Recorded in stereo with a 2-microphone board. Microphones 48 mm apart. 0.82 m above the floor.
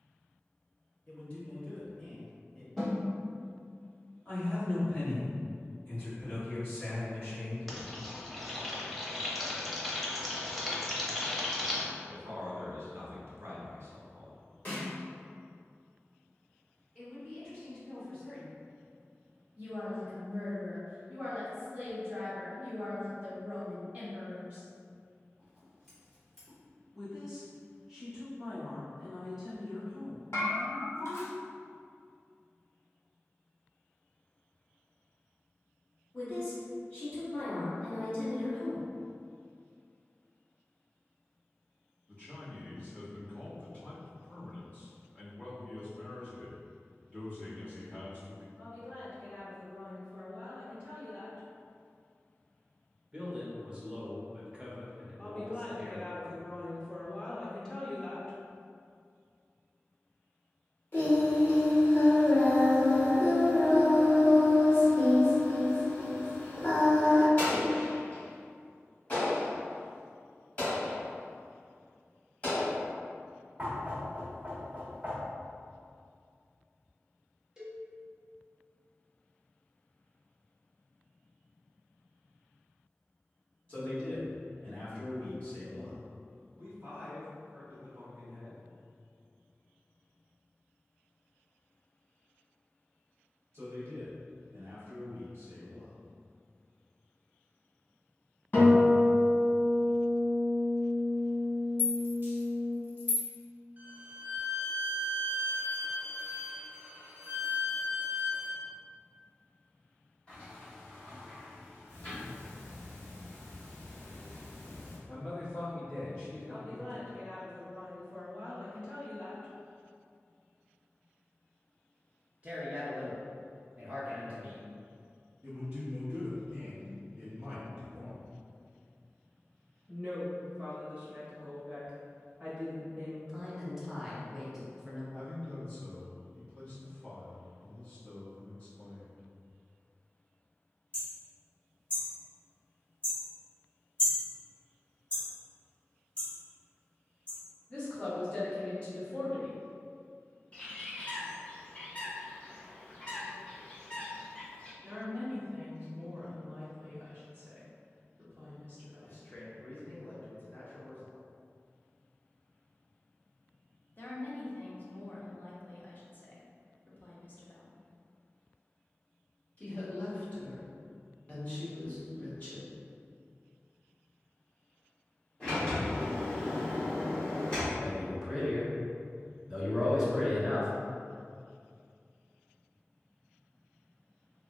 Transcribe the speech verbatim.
It will do no good, and it... I have no penny, answered Pinocchio, sad and ashamed. So far, there is nothing to pride myself on. It would be interesting to know for certain. You are like a murderer. You are like a slave driver. You are like the Roman emperors. With this, she took my arm, and I attended her home. With this, she took my arm, and I attended her home. The Chinese has been called the type of permanence, and well he has merited it, dozing as he has to be. I'll be glad to get out of the Rhine for a while, I can tell you that. Building was low, but covered, and I'll be glad to get out of the Rhine for a while, I can tell you that. So they did, and after a week sailed on. We five heard that the donkey had. So they did, and after a week sailed on. Dead. She did not be glad to get out of the Rhine for a while, I can tell you that. Tarry yet a little, and hearken unto me. It would do no good, and it might do harm. No, Father the Spectacle Beck. I didn't mean... I untied, waiting for no... Having done so, he placed the file on the stove and exclaimed, this club was dedicated to deformity. There are many things more unlikely, I should say, replied Mister Elf. This train of reasoning led to its natural result. There are many things more unlikely, I should say, replied Mister Bell. He had left her, and she was wretched. Though you were always pretty enough.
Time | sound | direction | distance
1.1 | a man speaking | 30° left (ahead or behind) | 0.9 m
2.8 | a snare drum | 5° left (ahead or behind) | 1.0 m
4.2 | a man speaking | 25° left (ahead or behind) | 1.9 m
7.7 | frying | centre (ahead or behind) | 0.5 m
12.1 | a man speaking | 60° right (ahead or behind) | 0.8 m
14.7 | a snare drum | 35° left (ahead or behind) | 1.2 m
16.9 | a woman speaking | 25° left (ahead or behind) | 1.8 m
19.6 | a woman speaking | 25° right (ahead or behind) | 0.9 m
25.4 | scissors | 5° left (ahead or behind) | 1.7 m
26.9 | a woman speaking | 10° right (ahead or behind) | 1.2 m
30.3 | a bell | 60° left (ahead or behind) | 0.8 m
36.1 | a woman speaking | 30° left (ahead or behind) | 1.9 m
42.1 | a man speaking | 35° left (ahead or behind) | 1.4 m
48.6 | a woman speaking | 30° left (ahead or behind) | 1.9 m
53.1 | a man speaking | 20° right (ahead or behind) | 0.6 m
55.2 | a woman speaking | 15° left (ahead or behind) | 0.6 m
60.9 | singing | 45° left (ahead or behind) | 0.9 m
67.4 | an explosion | 30° left (ahead or behind) | 1.5 m
73.6 | knocking | 30° right (ahead or behind) | 1.0 m
77.6 | a cowbell | 15° right (ahead or behind) | 0.7 m
83.7 | a man speaking | 30° left (ahead or behind) | 1.2 m
86.5 | a man speaking | 40° right (ahead or behind) | 0.9 m
93.5 | a man speaking | 60° right (ahead or behind) | 1.1 m
98.5 | a guitar | 40° left (ahead or behind) | 1.8 m
101.8 | a rattle | 45° right (ahead or behind) | 1.1 m
103.8 | a violin | 30° right (ahead or behind) | 1.1 m
110.3 | a sliding door | 20° left (ahead or behind) | 1.1 m
111.9 | ticking | 25° left (ahead or behind) | 1.4 m
115.1 | a man speaking | 35° left (ahead or behind) | 1.8 m
116.5 | a woman speaking | 35° left (ahead or behind) | 1.7 m
122.4 | a man speaking | 25° right (ahead or behind) | 0.6 m
125.4 | a man speaking | 25° right (ahead or behind) | 0.7 m
129.9 | a woman speaking | 25° right (ahead or behind) | 1.0 m
133.3 | a man speaking | 10° right (ahead or behind) | 0.7 m
135.1 | a man speaking | 25° left (ahead or behind) | 1.6 m
140.9 | hammering | 30° left (ahead or behind) | 1.6 m
147.7 | a woman speaking | 25° left (ahead or behind) | 0.8 m
150.5 | a bird | 25° left (ahead or behind) | 0.6 m
154.8 | a woman speaking | 40° right (ahead or behind) | 0.9 m
159.0 | a man speaking | 40° left (ahead or behind) | 0.6 m
164.0 | a woman speaking | 40° left (ahead or behind) | 0.6 m
169.6 | a woman speaking | 30° left (ahead or behind) | 1.1 m
175.4 | a sliding door | 25° left (ahead or behind) | 1.4 m
177.8 | a man speaking | 5° right (ahead or behind) | 0.8 m